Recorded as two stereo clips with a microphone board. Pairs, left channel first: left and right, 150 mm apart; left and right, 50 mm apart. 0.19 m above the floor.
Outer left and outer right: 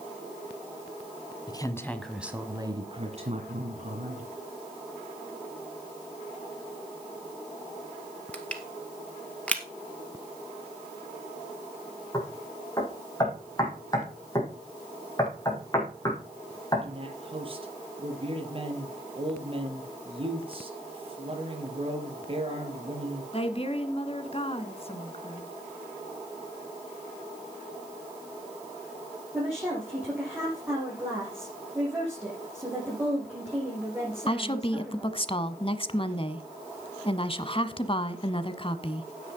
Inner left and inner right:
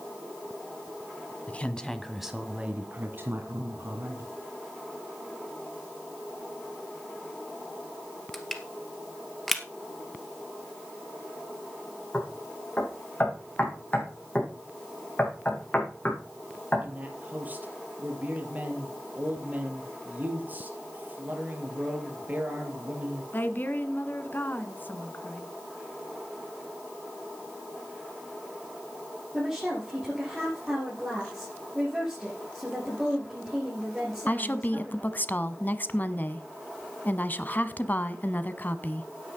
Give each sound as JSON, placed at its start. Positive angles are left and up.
{"t": 1.5, "sound": "a woman speaking", "side_deg": 30, "distance_m": 1.6}
{"t": 8.3, "sound": "crushing", "side_deg": 10, "distance_m": 2.0}
{"t": 12.1, "sound": "knocking", "side_deg": 25, "distance_m": 5.5}
{"t": 16.8, "sound": "a man speaking", "side_deg": -35, "distance_m": 4.0}
{"t": 23.3, "sound": "a woman speaking", "side_deg": 40, "distance_m": 1.7}
{"t": 29.3, "sound": "a woman speaking", "side_deg": -10, "distance_m": 6.0}
{"t": 34.3, "sound": "a woman speaking", "side_deg": 35, "distance_m": 1.1}